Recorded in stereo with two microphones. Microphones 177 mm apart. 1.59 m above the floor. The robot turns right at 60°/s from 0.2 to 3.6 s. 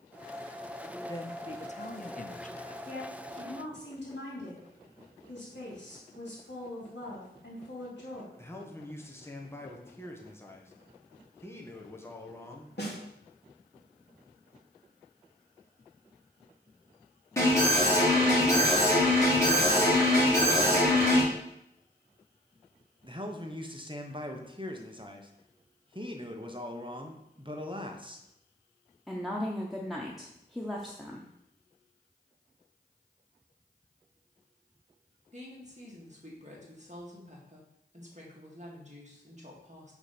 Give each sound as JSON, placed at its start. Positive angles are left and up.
{"t": 1.1, "sound": "a man speaking", "azimuth_deg": 25, "distance_m": 0.6}
{"t": 2.9, "sound": "a woman speaking", "azimuth_deg": 45, "distance_m": 3.5}
{"t": 8.3, "sound": "a man speaking", "side_deg": 15, "distance_m": 1.2}
{"t": 12.8, "sound": "a snare drum", "side_deg": 70, "distance_m": 2.5}
{"t": 17.4, "sound": "an alarm", "side_deg": 15, "distance_m": 2.5}
{"t": 23.0, "sound": "a man speaking", "side_deg": -30, "distance_m": 0.9}
{"t": 29.1, "sound": "a woman speaking", "side_deg": 0, "distance_m": 0.7}
{"t": 35.3, "sound": "a woman speaking", "side_deg": -40, "distance_m": 1.9}